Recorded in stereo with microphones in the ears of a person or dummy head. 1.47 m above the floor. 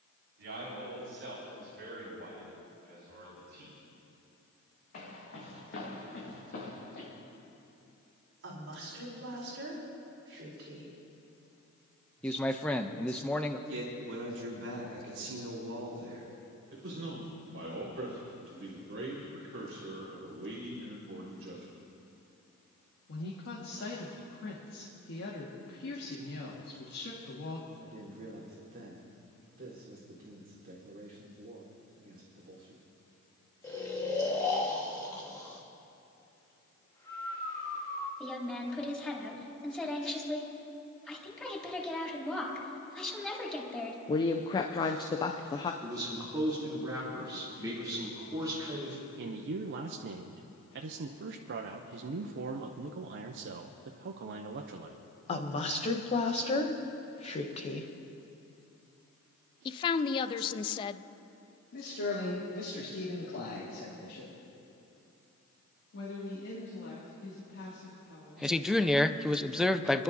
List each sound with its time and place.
0.4 s a man speaking: 55° right (ahead or behind), 5 m
4.9 s footsteps: 50° left (ahead or behind), 4.5 m; by 7.1 s 60° left (ahead or behind), 5.5 m
8.4 s a woman speaking: 65° right (ahead or behind), 4 m
12.2 s a man speaking: 10° left (ahead or behind), 0.6 m
13.7 s a man speaking: 75° right (ahead or behind), 4.5 m
16.7 s a man speaking: 45° right (ahead or behind), 4 m
23.1 s a woman speaking: 75° left (ahead or behind), 1.9 m
27.7 s a man speaking: 45° right (ahead or behind), 4 m
33.6 s snoring: 15° left (ahead or behind), 1.6 m
38.2 s a woman speaking: 5° left (ahead or behind), 3.5 m
44.1 s a woman speaking: 30° left (ahead or behind), 0.5 m
45.8 s a man speaking: 20° right (ahead or behind), 3.5 m
49.2 s a man speaking: 65° right (ahead or behind), 0.7 m
55.3 s a woman speaking: 40° left (ahead or behind), 1.0 m
59.6 s a woman speaking: 25° left (ahead or behind), 0.5 m
61.7 s a man speaking: 65° left (ahead or behind), 2.5 m
65.9 s a woman speaking: 70° left (ahead or behind), 2.5 m
68.4 s a man speaking: 5° right (ahead or behind), 0.6 m